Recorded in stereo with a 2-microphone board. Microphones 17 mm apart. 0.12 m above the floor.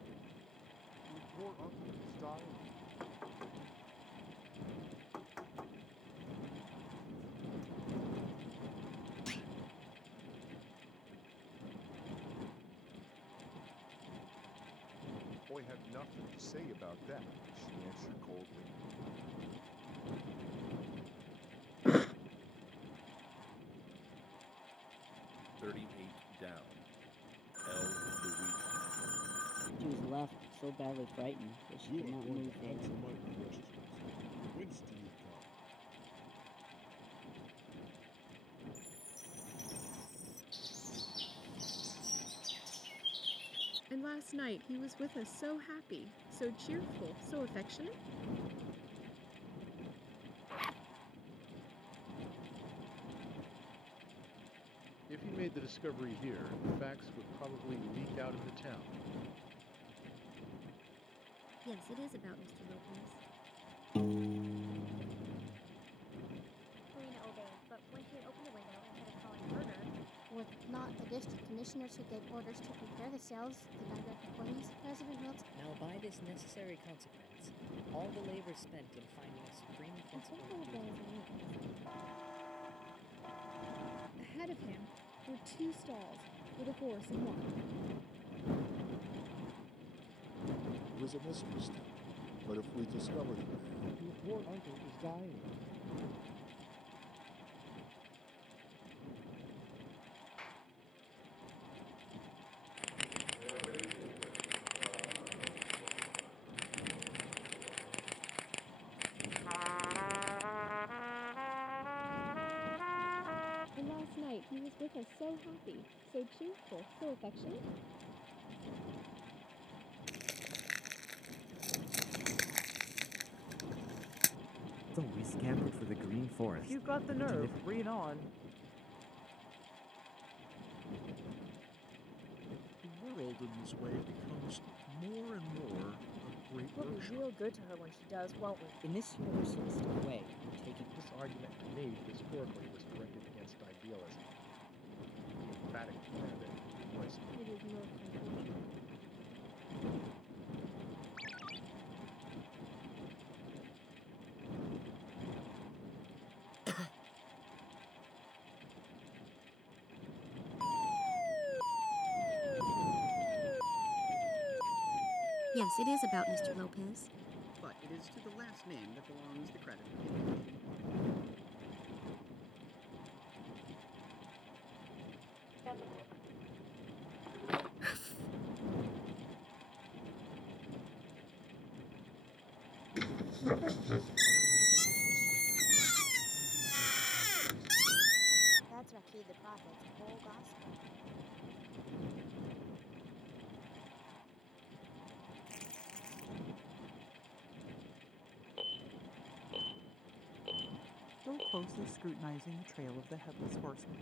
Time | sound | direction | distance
1.1 | a man speaking | 25° left (ahead or behind) | ?
3.0 | knocking | centre (ahead or behind) | ?
9.3 | a clunk | 35° left (ahead or behind) | ?
15.5 | a man speaking | 25° left (ahead or behind) | ?
21.9 | a thud | 25° left (ahead or behind) | ?
25.6 | a man speaking | 25° right (ahead or behind) | ?
27.5 | a phone ringing | 45° left (ahead or behind) | ?
29.8 | a man speaking | 35° left (ahead or behind) | ?
31.9 | a man speaking | centre (ahead or behind) | ?
38.8 | a chime | 15° right (ahead or behind) | ?
40.5 | a bird | 30° left (ahead or behind) | ?
43.9 | a woman speaking | 5° right (ahead or behind) | ?
50.5 | a zipper | 15° left (ahead or behind) | ?
55.1 | a man speaking | 50° left (ahead or behind) | ?
61.6 | a woman speaking | 20° right (ahead or behind) | ?
64.0 | a piano | 70° left (ahead or behind) | ?
67.0 | a woman speaking | 55° left (ahead or behind) | ?
70.3 | a woman speaking | 35° left (ahead or behind) | ?
75.5 | a man speaking | 20° left (ahead or behind) | ?
80.1 | a woman speaking | 50° left (ahead or behind) | ?
81.8 | a buzzer | 50° left (ahead or behind) | ?
84.2 | a woman speaking | 5° left (ahead or behind) | ?
90.9 | a man speaking | 10° left (ahead or behind) | ?
94.0 | a man speaking | 25° right (ahead or behind) | ?
100.4 | a clap | 40° left (ahead or behind) | ?
102.8 | a bell | 10° left (ahead or behind) | ?
109.5 | a trumpet | 20° left (ahead or behind) | ?
113.8 | a woman speaking | 70° left (ahead or behind) | ?
120.1 | crushing | 10° left (ahead or behind) | ?
124.9 | a man speaking | 25° left (ahead or behind) | ?
126.5 | a woman speaking | 65° left (ahead or behind) | ?
132.8 | a man speaking | 25° left (ahead or behind) | ?
136.8 | a woman speaking | 35° left (ahead or behind) | ?
138.8 | a man speaking | 30° left (ahead or behind) | ?
141.0 | a man speaking | 60° left (ahead or behind) | ?
147.3 | a woman speaking | 55° left (ahead or behind) | ?
151.2 | a ringtone | 65° left (ahead or behind) | ?
156.7 | a cough | 10° left (ahead or behind) | ?
160.6 | a fire alarm | 25° left (ahead or behind) | ?
165.5 | a woman speaking | 20° left (ahead or behind) | ?
167.6 | a man speaking | 15° right (ahead or behind) | ?
175.7 | a drawer | 50° right (ahead or behind) | ?
177.8 | whispering | 10° left (ahead or behind) | ?
183.0 | a squeak | 20° left (ahead or behind) | ?
188.7 | a woman speaking | 35° right (ahead or behind) | ?
195.5 | keys jangling | 70° left (ahead or behind) | ?
198.6 | an alarm | 5° left (ahead or behind) | ?
201.2 | a woman speaking | 75° left (ahead or behind) | ?